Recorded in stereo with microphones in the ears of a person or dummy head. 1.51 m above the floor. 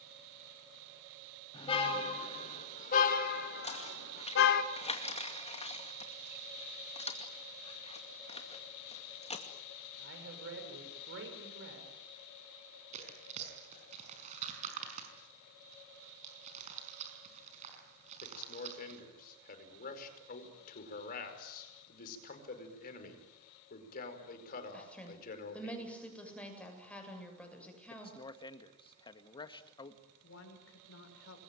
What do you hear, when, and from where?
1.5 s a car horn: 30° left (ahead or behind), 4.5 m; by 4.6 s 50° left (ahead or behind), 2 m
3.6 s knocking: 30° left (ahead or behind), 2 m
10.0 s a man speaking: 70° right (ahead or behind), 6.5 m
12.9 s tearing paper: 40° right (ahead or behind), 5 m
18.2 s a man speaking: 50° left (ahead or behind), 5 m
24.7 s a woman speaking: 5° left (ahead or behind), 7 m
27.9 s a man speaking: 25° left (ahead or behind), 1.8 m
30.2 s a woman speaking: 75° left (ahead or behind), 6.5 m